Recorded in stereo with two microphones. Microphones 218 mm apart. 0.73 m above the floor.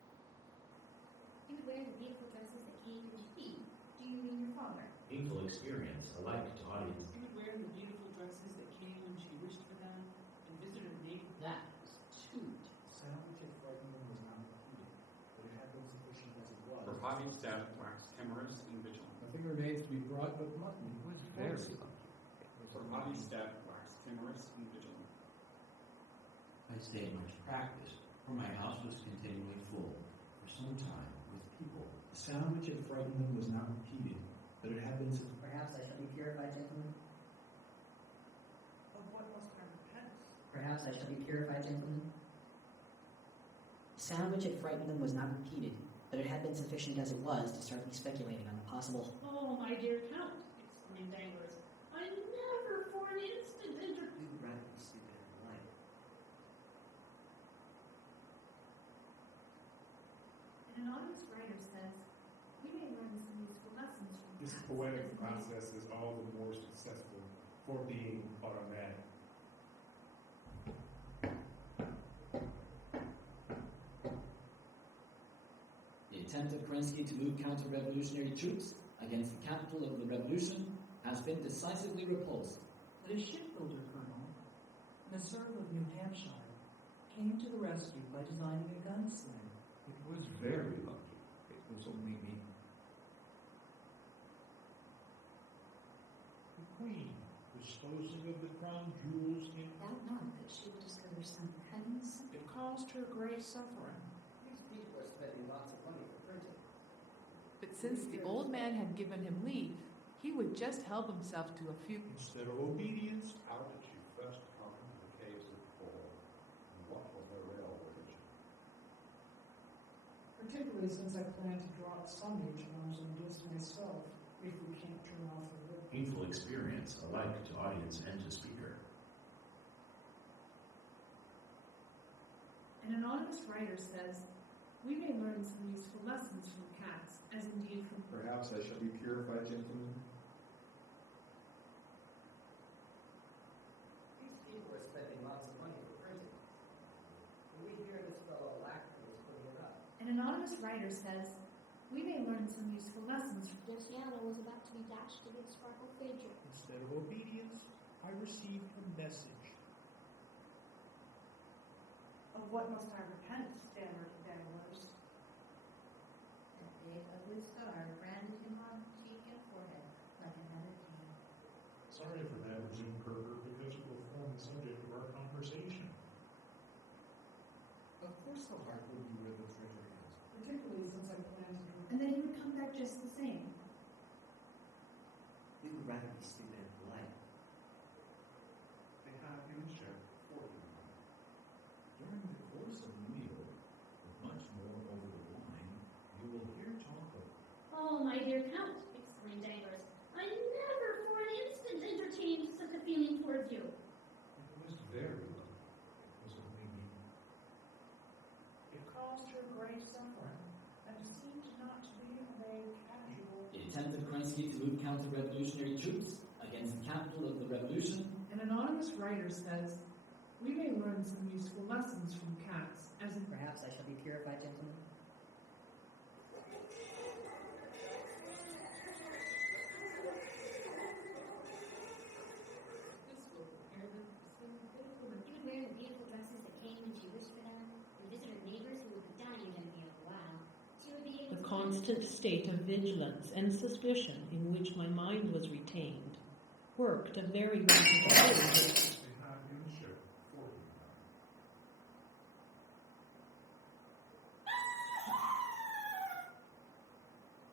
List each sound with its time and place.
1.5 s a woman speaking: centre (ahead or behind), 1.0 m; by 3.3 s 60° right (ahead or behind), 2 m
3.4 s a woman speaking: 30° right (ahead or behind), 2 m
5.1 s a man speaking: 5° right (ahead or behind), 2.5 m
7.1 s a woman speaking: 70° right (ahead or behind), 1.4 m
11.4 s a woman speaking: 25° right (ahead or behind), 2.5 m
12.8 s a man speaking: 70° right (ahead or behind), 2.5 m
16.9 s a man speaking: 5° right (ahead or behind), 1.2 m
19.2 s a man speaking: 30° right (ahead or behind), 1.1 m
20.9 s a man speaking: 5° right (ahead or behind), 0.6 m
22.7 s a man speaking: 30° right (ahead or behind), 1.1 m
26.7 s a man speaking: 35° left (ahead or behind), 1.4 m
32.1 s a man speaking: 45° left (ahead or behind), 0.9 m
35.4 s a man speaking: 20° left (ahead or behind), 1.7 m
38.9 s a woman speaking: 45° right (ahead or behind), 0.9 m
40.5 s a man speaking: 65° left (ahead or behind), 1.4 m
44.0 s a man speaking: centre (ahead or behind), 1.0 m
49.2 s a woman speaking: 55° right (ahead or behind), 1.4 m
54.2 s a man speaking: 50° right (ahead or behind), 0.8 m
60.7 s a woman speaking: 65° right (ahead or behind), 2.5 m
64.4 s a man speaking: 30° right (ahead or behind), 1.3 m
70.5 s footsteps: 50° left (ahead or behind), 1.0 m; by 74.3 s 50° right (ahead or behind), 3.5 m
76.1 s a man speaking: 45° right (ahead or behind), 1.0 m
83.0 s a woman speaking: 25° left (ahead or behind), 1.4 m
89.9 s a man speaking: 10° left (ahead or behind), 0.8 m
96.6 s a man speaking: 40° right (ahead or behind), 0.7 m
99.8 s a woman speaking: 20° right (ahead or behind), 1.7 m
102.3 s a woman speaking: centre (ahead or behind), 1.1 m
104.4 s a man speaking: 50° left (ahead or behind), 1.2 m
107.6 s a woman speaking: centre (ahead or behind), 0.5 m
112.1 s a man speaking: 35° left (ahead or behind), 0.8 m
113.4 s a man speaking: 40° right (ahead or behind), 1.7 m
120.4 s a woman speaking: 15° right (ahead or behind), 2.5 m
125.9 s a man speaking: 70° right (ahead or behind), 2 m
132.8 s a woman speaking: 55° right (ahead or behind), 1.4 m
138.1 s a man speaking: 40° left (ahead or behind), 1.0 m
144.2 s a man speaking: 70° right (ahead or behind), 2.5 m
150.0 s a woman speaking: 40° right (ahead or behind), 1.3 m
153.7 s a woman speaking: 20° left (ahead or behind), 0.8 m
156.4 s a man speaking: 40° left (ahead or behind), 0.6 m
162.3 s a woman speaking: 50° right (ahead or behind), 1.6 m
166.6 s a woman speaking: 45° left (ahead or behind), 1.0 m
171.9 s a man speaking: 15° right (ahead or behind), 1.2 m
178.0 s a man speaking: 50° left (ahead or behind), 0.9 m
180.3 s a woman speaking: 50° right (ahead or behind), 2 m
181.9 s a woman speaking: 60° left (ahead or behind), 1.9 m
185.6 s a man speaking: 35° right (ahead or behind), 1.3 m
189.0 s a man speaking: 50° right (ahead or behind), 2 m
192.0 s a man speaking: 40° right (ahead or behind), 2.5 m
197.7 s a woman speaking: 65° right (ahead or behind), 2 m
204.4 s a man speaking: 70° right (ahead or behind), 2.5 m
208.7 s a woman speaking: 55° right (ahead or behind), 2.5 m
213.5 s a man speaking: 25° left (ahead or behind), 1.5 m
218.3 s a woman speaking: 70° right (ahead or behind), 2.5 m
223.3 s a man speaking: 35° right (ahead or behind), 0.8 m
226.2 s a squeak: 60° left (ahead or behind), 0.8 m
233.1 s a woman speaking: centre (ahead or behind), 2.5 m
235.3 s a woman speaking: 30° left (ahead or behind), 1.2 m
241.3 s a woman speaking: 30° left (ahead or behind), 0.5 m
247.7 s breaking glass: 40° left (ahead or behind), 0.5 m
249.0 s a man speaking: 40° right (ahead or behind), 1.7 m
254.5 s laughter: 30° right (ahead or behind), 0.9 m